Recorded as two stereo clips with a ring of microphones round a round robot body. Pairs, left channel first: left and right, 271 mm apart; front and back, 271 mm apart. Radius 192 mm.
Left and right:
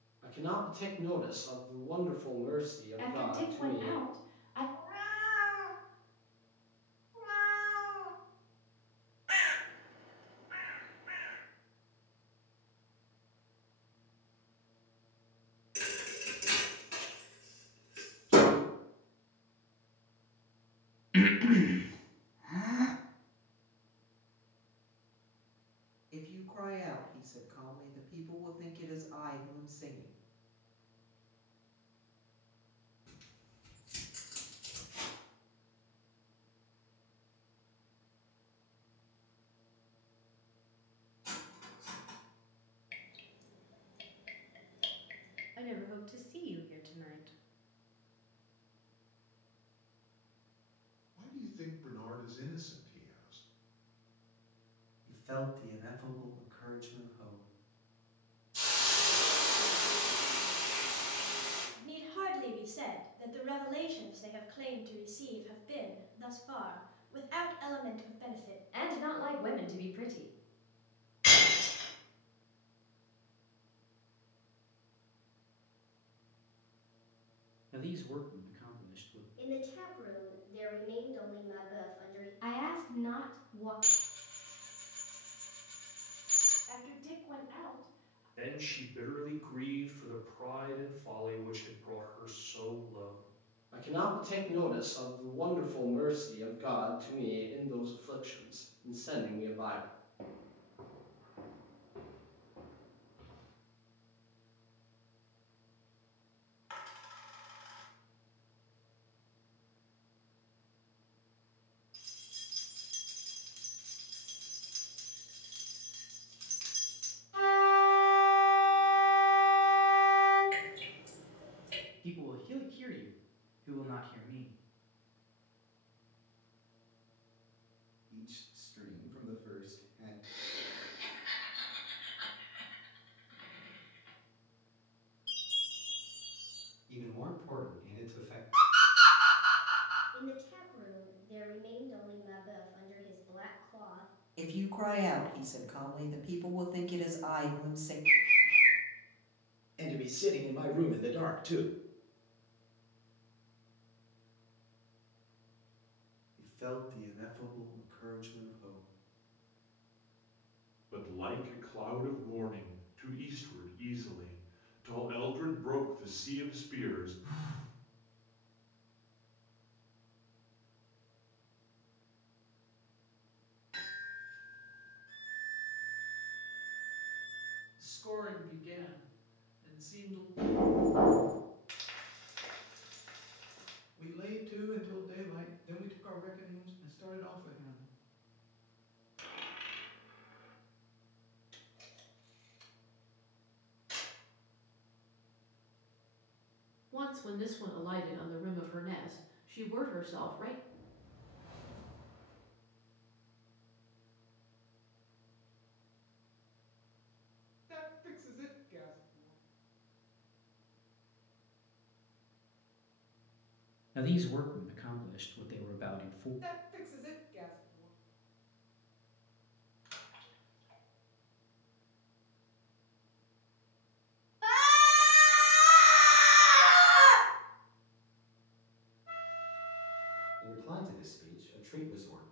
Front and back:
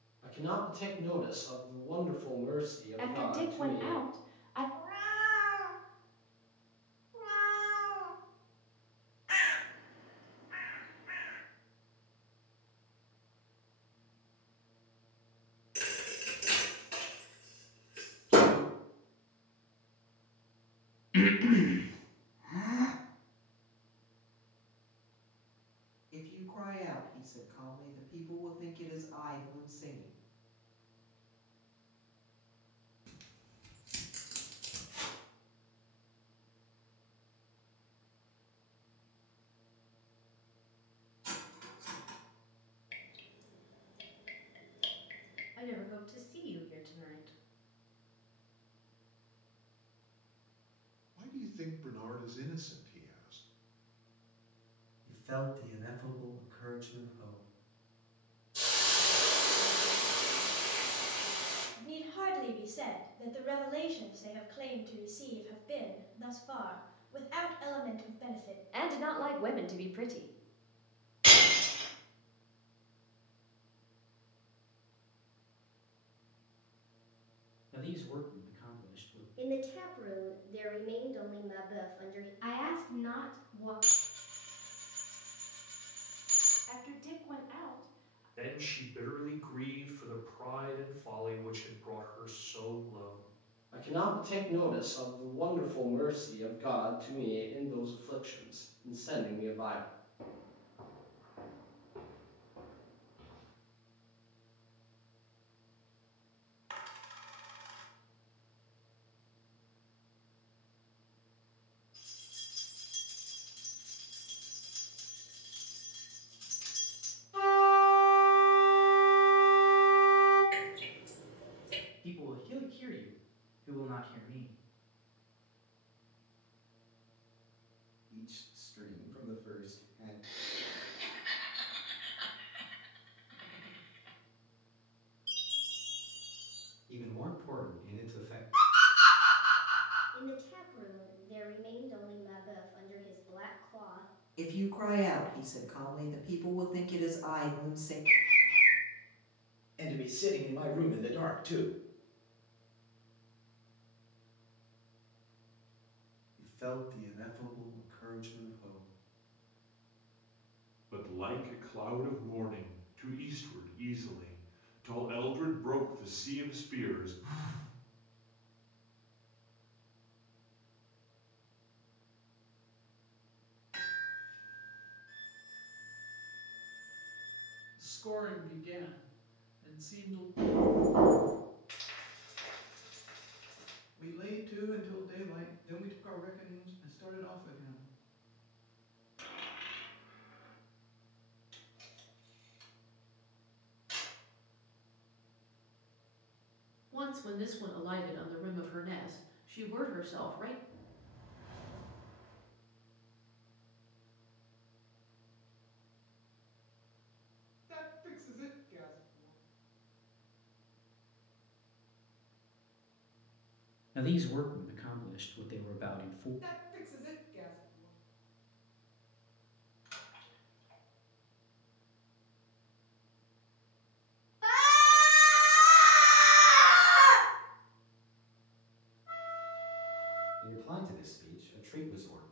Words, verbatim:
I cannot take notice of the wonderful mercy of After God Dick to went me. out, I If you cry out, he said calmly, the people will think it is I who am singing. I never hoped to see you here tonight. Why do you think Bernard is innocent? He asked. He felt the ineffable encouragement of hope. It need hardly be said that the revelations they have claimed to receive have been, thus far, without element of benefit, and did not like women to be pretty. Now these were accomplished with... In the tap room, there remained only Mabeuf under... I asked not what... After Dick went out... Then she bitterly grieved for the pride and folly which had brought her so low. I cannot but take notice of the wonderful mercy of God to me in those afflictions, in sending me a Bible. People will he- hear you, who will not hear me. Each stream from the first had... Even more important in its effect... In the tap room, there remained only Mabeuf under his black cloth. If you cry out, he said calmly, the people will think it is I who am singing. And to be sitting in my room in the dark, too. He felt the ineffable encouragement of hope. But like a cloud of morning, to eastward easily, tall Eldred broke the sea of spears. The scoring began, and seemed to... We lay to until daylight, then we took our reckonings and started off again. Once, when this one alighted on the rim of her nest, she whirred herself right... That fixes it, gasped one. Now these workmen accomplished what they were about in four... That fixes it, gasped one. In reply to this speech, a treat was ordered.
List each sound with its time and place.
0.2 s a man speaking: 105° right, 1.7 m
3.0 s a woman speaking: 85° left, 0.7 m
4.7 s a cat meowing: 135° left, 0.6 m
9.3 s a bird: 20° right, 0.8 m
15.8 s a thud: 120° right, 0.8 m
21.1 s breathing: 5° left, 0.6 m
26.1 s a woman speaking: 40° right, 1.2 m
33.1 s tearing paper: 160° left, 0.7 m
34.9 s a whoosh: 135° right, 1.7 m
41.2 s cutlery clinking: 160° right, 0.8 m
42.9 s dripping: 40° left, 0.6 m
45.6 s a woman speaking: 55° right, 0.5 m
51.2 s a man speaking: 155° left, 0.5 m
55.0 s a man speaking: 155° right, 1.6 m
58.5 s a hiss: 105° right, 1.4 m
61.8 s a woman speaking: 80° right, 0.8 m
68.7 s a woman speaking: 90° left, 0.7 m
71.2 s breaking glass: 110° left, 0.6 m
77.7 s a man speaking: 55° right, 0.6 m
79.4 s a woman speaking: 120° left, 0.5 m
82.4 s a woman speaking: 30° left, 0.8 m
83.8 s dishes clattering: 155° right, 1.2 m
86.7 s a woman speaking: 170° right, 0.8 m
88.4 s a man speaking: 130° right, 1.0 m
93.7 s a man speaking: 45° right, 0.9 m
100.2 s footsteps: 35° right, 1.0 m; by 103.5 s 175° right, 1.4 m
106.7 s a dropped coin: 110° left, 0.7 m
111.9 s keys jangling: 75° right, 0.8 m
117.3 s a flute: 115° right, 1.8 m
120.5 s dripping: 115° right, 1.4 m
122.0 s a man speaking: 95° right, 0.6 m
128.1 s a man speaking: 105° right, 0.9 m
130.2 s laughter: 85° left, 0.8 m
135.3 s a chime: 145° right, 1.0 m
136.9 s a man speaking: 120° right, 1.7 m
138.5 s a scream: 65° right, 0.8 m
140.1 s a woman speaking: 135° right, 0.7 m
144.4 s a woman speaking: 20° right, 0.8 m
148.1 s a bird: 75° right, 0.6 m
149.8 s a man speaking: 120° right, 1.0 m
156.4 s a man speaking: 70° right, 0.8 m
160.9 s a man speaking: 165° right, 1.5 m
167.2 s a phone buzzing: straight behind, 1.0 m
173.7 s a chime: 115° right, 2.0 m
175.1 s a violin: 110° right, 1.7 m
177.8 s a woman speaking: 165° right, 1.1 m
180.4 s knocking: 160° left, 0.9 m
181.7 s frying: 65° right, 0.9 m
184.0 s a man speaking: 110° right, 1.9 m
189.2 s a dropped coin: 85° right, 0.7 m
191.5 s a camera shutter: 140° right, 1.7 m
196.9 s a woman speaking: 135° right, 0.9 m
200.7 s a whoosh: 110° right, 1.9 m
207.7 s a woman speaking: 130° right, 0.9 m
213.9 s a man speaking: 45° left, 0.6 m
216.4 s a woman speaking: 85° right, 1.1 m
219.8 s a splash: 55° right, 1.2 m
224.4 s a shout: 25° right, 1.0 m
229.1 s a flute: 95° right, 1.0 m
230.4 s a man speaking: 110° right, 1.9 m